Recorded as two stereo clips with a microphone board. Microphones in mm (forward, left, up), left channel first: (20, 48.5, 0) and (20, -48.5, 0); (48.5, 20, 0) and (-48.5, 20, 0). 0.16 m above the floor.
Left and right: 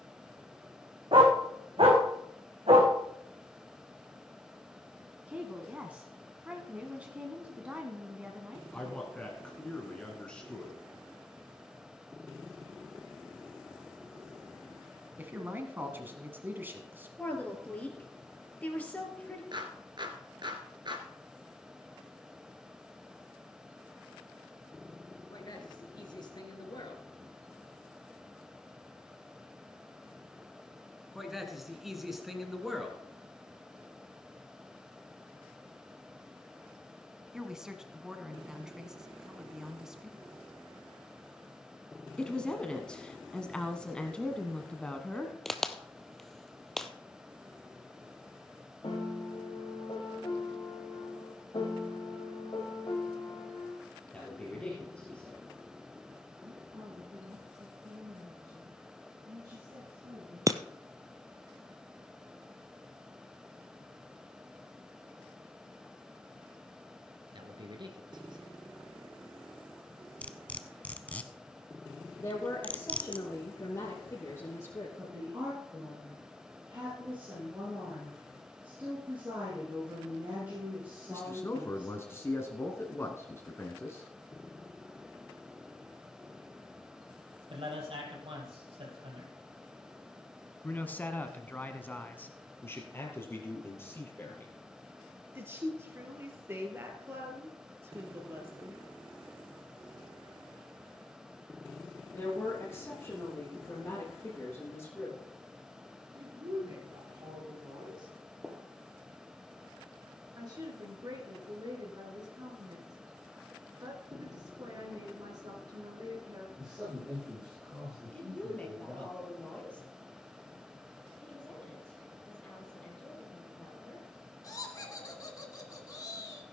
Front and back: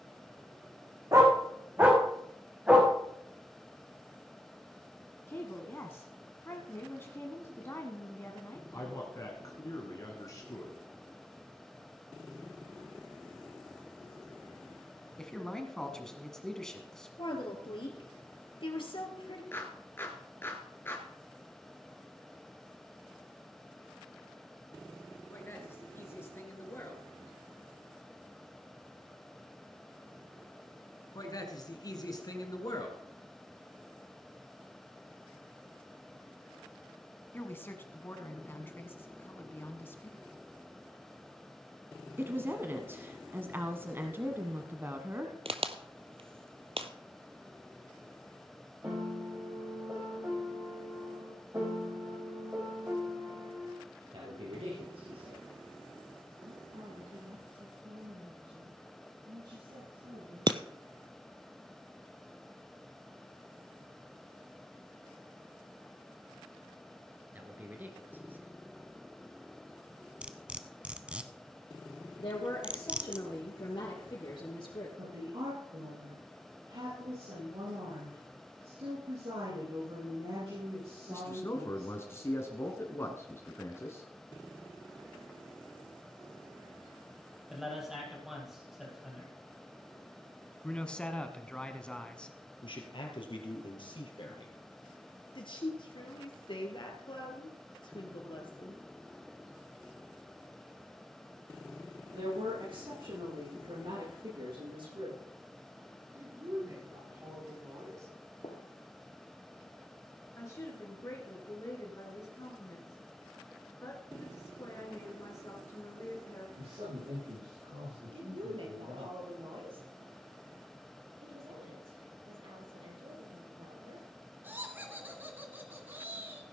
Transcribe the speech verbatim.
Cable, yes. Frank knew when she came into the dining room the other night. I want that clearly understood. If your mind falters, it needs leadership. Poor little fleet. They were so pretty. My God, it's the easiest thing in the world. Why, that is the easiest thing in the world. Here we searched the border and found traces of color beyond dispute. It was evident as Allison entered and looked about her. That would be ridiculous, he said. That would be ridiculous, he said. There were exceptionally dramatic figures in this group, but the art form, hapless and one-armed, still presided over the menagerie of solid. Mister Snowford wants to see us both at once, Mister Francis. Then let us act at once, said Clement. Bruno sat up and dried his eyes. We should act as we do in seafaring. Did she truly say that, Clem? Twinkled Leslie. There were exceptionally dramatic figures in this group. You make that horrible noise. I should have been greatly elated by this compliment. But for the display I made of myself to Maria's note. The sudden entrance caused the you make that horrible noise. It was evident as Allison entered and looked about her.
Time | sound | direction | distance
1.1 | a dog barking | 125° right | 3 m
5.3 | a woman speaking | 30° right | 1.2 m
8.7 | a man speaking | 15° left | 1.9 m
15.2 | a man speaking | 75° right | 1.4 m
17.2 | a woman speaking | 15° left | 3 m
19.5 | a clap | 65° right | 1.7 m
25.3 | a man speaking | 60° left | 2.5 m
31.1 | a man speaking | 5° right | 1.9 m
37.3 | a woman speaking | 15° right | 1.2 m
42.2 | a woman speaking | 160° left | 1.1 m
45.5 | a crack | 175° left | 0.8 m
48.8 | a piano | 120° left | 3.5 m
54.1 | a man speaking | 170° left | 3 m
56.4 | a woman speaking | 145° right | 7 m
60.5 | breaking glass | 145° right | 0.6 m
67.3 | a man speaking | 115° right | 1.9 m
70.2 | cutlery clinking | 130° left | 0.7 m
72.2 | a woman speaking | 35° left | 4 m
75.0 | a woman speaking | 165° right | 6 m
81.1 | a man speaking | 45° left | 1.4 m
87.5 | a man speaking | 95° right | 5 m
90.6 | a man speaking | 60° left | 1.1 m
92.6 | a man speaking | 25° left | 3 m
95.3 | a woman speaking | 25° right | 3 m
102.1 | a woman speaking | 155° left | 7.5 m
106.1 | a woman speaking | 130° right | 6 m
108.4 | a gunshot | 5° right | 1.7 m
110.4 | a woman speaking | 55° right | 3 m
116.6 | a man speaking | 175° right | 9 m
118.1 | a woman speaking | 165° left | 3.5 m
121.2 | a woman speaking | 165° left | 4.5 m
124.4 | laughter | 120° left | 2 m